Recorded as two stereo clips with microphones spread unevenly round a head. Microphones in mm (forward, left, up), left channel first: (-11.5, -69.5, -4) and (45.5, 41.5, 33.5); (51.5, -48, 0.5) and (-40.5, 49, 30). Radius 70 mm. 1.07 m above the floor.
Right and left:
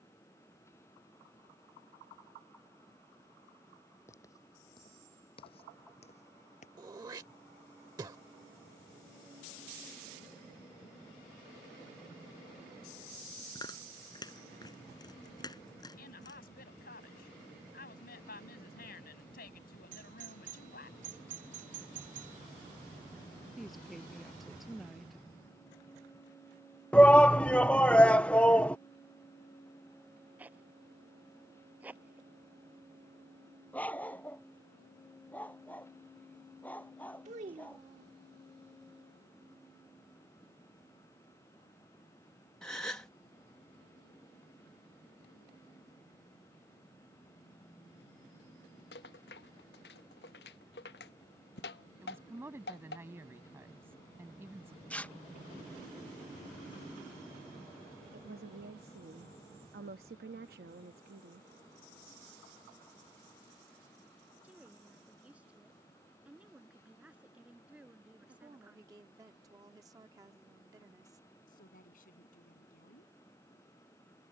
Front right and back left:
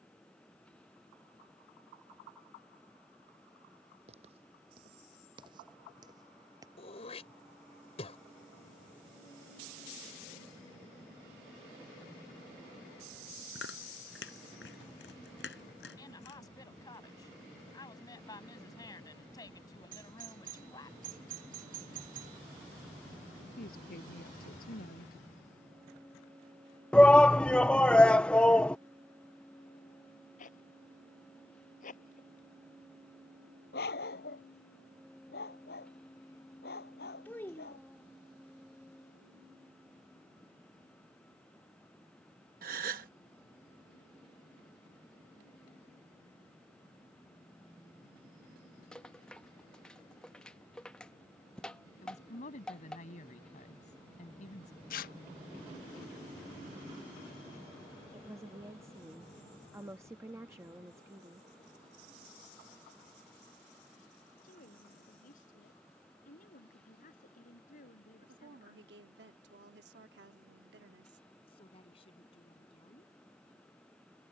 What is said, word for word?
Rock your asshole. It was promoted by the Nairi cards, and even so. It was a weird scene, almost supernatural in its beauty. Hearing was so used to it, and no one could be laughed at getting through when he upset about how he gave vent to all his sarcasm and bitterness. So that he shouldn't do it again?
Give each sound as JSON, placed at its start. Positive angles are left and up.
{"t": 4.1, "sound": "footsteps", "azimuth_deg": 165}
{"t": 6.8, "sound": "throat clearing", "azimuth_deg": 5}
{"t": 13.6, "sound": "chewing", "azimuth_deg": -50}
{"t": 16.0, "sound": "a woman speaking", "azimuth_deg": -115}
{"t": 19.9, "sound": "a doorbell", "azimuth_deg": 105}
{"t": 23.6, "sound": "a woman speaking", "azimuth_deg": -25}
{"t": 26.9, "sound": "a shout", "azimuth_deg": -90}
{"t": 30.4, "sound": "a zipper", "azimuth_deg": -15}
{"t": 33.7, "sound": "a dog barking", "azimuth_deg": -40}
{"t": 37.2, "sound": "a child speaking", "azimuth_deg": 30}
{"t": 42.6, "sound": "a gasp", "azimuth_deg": 160}
{"t": 48.9, "sound": "a rattle", "azimuth_deg": -135}
{"t": 52.0, "sound": "a woman speaking", "azimuth_deg": -10}
{"t": 54.9, "sound": "tearing paper", "azimuth_deg": -40}
{"t": 58.1, "sound": "a woman speaking", "azimuth_deg": 60}
{"t": 64.4, "sound": "a woman speaking", "azimuth_deg": -15}
{"t": 68.2, "sound": "a woman speaking", "azimuth_deg": 130}
{"t": 71.5, "sound": "a woman speaking", "azimuth_deg": -100}